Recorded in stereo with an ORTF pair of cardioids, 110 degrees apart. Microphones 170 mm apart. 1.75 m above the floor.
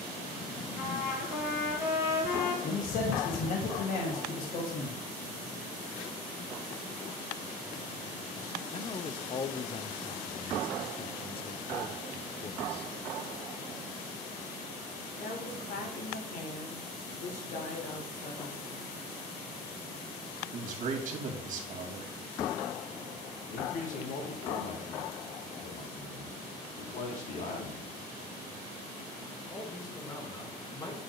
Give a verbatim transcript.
twenty-seven is mental commands to the spokesman. I know there's always on There was a clap in the hand, which died out of He was very timid, his father. Increasing multiple. What is the island? All these phenomena might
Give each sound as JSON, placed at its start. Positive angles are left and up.
{"t": 0.8, "sound": "a trumpet", "azimuth_deg": 70, "distance_m": 4.5}
{"t": 2.6, "sound": "a man speaking", "azimuth_deg": 60, "distance_m": 2.5}
{"t": 8.7, "sound": "a man speaking", "azimuth_deg": 35, "distance_m": 0.7}
{"t": 15.2, "sound": "a woman speaking", "azimuth_deg": 65, "distance_m": 3.0}
{"t": 20.5, "sound": "a man speaking", "azimuth_deg": -50, "distance_m": 2.5}
{"t": 23.5, "sound": "a man speaking", "azimuth_deg": 55, "distance_m": 3.5}
{"t": 29.5, "sound": "a man speaking", "azimuth_deg": 25, "distance_m": 5.0}